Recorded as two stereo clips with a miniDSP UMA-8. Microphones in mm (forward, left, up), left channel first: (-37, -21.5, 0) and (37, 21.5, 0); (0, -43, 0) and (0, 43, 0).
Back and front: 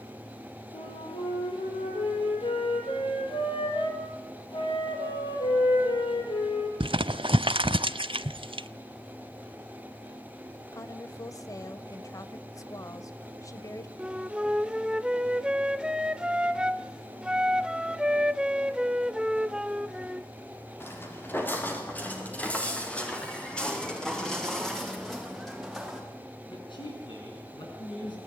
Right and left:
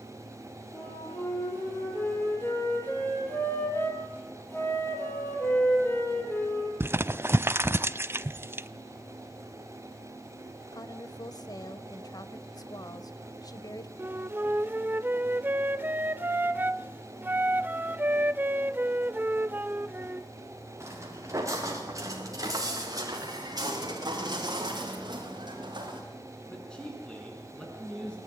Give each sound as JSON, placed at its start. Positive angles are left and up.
{"t": 0.7, "sound": "a flute", "azimuth_deg": -155, "distance_m": 5.5}
{"t": 6.8, "sound": "crumpling", "azimuth_deg": 25, "distance_m": 0.6}
{"t": 10.7, "sound": "a woman speaking", "azimuth_deg": -115, "distance_m": 1.4}
{"t": 14.0, "sound": "a flute", "azimuth_deg": 90, "distance_m": 0.8}
{"t": 20.8, "sound": "footsteps", "azimuth_deg": 145, "distance_m": 6.0}
{"t": 26.5, "sound": "a man speaking", "azimuth_deg": -170, "distance_m": 5.0}